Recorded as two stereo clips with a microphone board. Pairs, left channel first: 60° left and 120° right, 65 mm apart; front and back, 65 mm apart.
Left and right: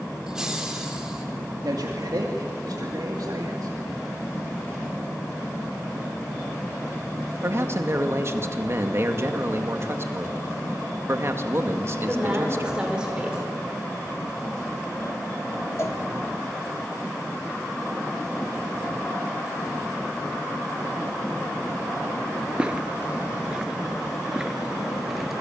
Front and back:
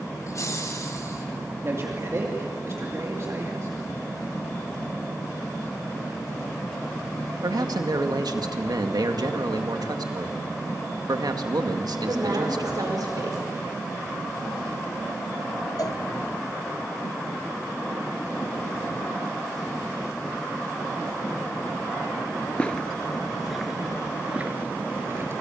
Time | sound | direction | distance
0.3 | laughter | 40° right | 4 m
1.6 | a man speaking | 135° right | 2.5 m
7.4 | a man speaking | 170° right | 2 m
12.0 | a woman speaking | 165° left | 5 m
15.8 | a cowbell | 15° left | 1.0 m
22.6 | footsteps | 60° right | 1.6 m